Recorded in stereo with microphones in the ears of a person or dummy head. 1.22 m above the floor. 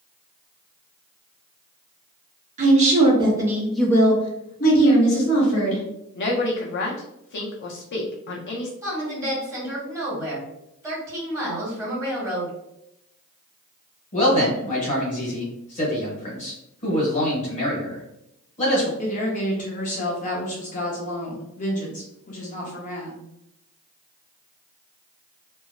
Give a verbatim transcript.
I'm sure, Bethany, you will. My dear Missus Lawford. Nobody could write, think, or speak on any slum in the dead center of nowhere, thirteen miles from a railroad. Well then, my charming Zizi, said the young prince, who was longing to marry her, let us. It arrogated to herself that which was God's alone, vengeance, which is not for man.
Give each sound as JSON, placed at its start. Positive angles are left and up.
{"t": 2.6, "sound": "a woman speaking", "side_deg": -40, "distance_m": 1.0}
{"t": 6.2, "sound": "a woman speaking", "side_deg": 55, "distance_m": 0.6}
{"t": 8.8, "sound": "a woman speaking", "side_deg": -15, "distance_m": 1.5}
{"t": 14.1, "sound": "a man speaking", "side_deg": 30, "distance_m": 1.0}
{"t": 19.0, "sound": "a woman speaking", "side_deg": 35, "distance_m": 0.7}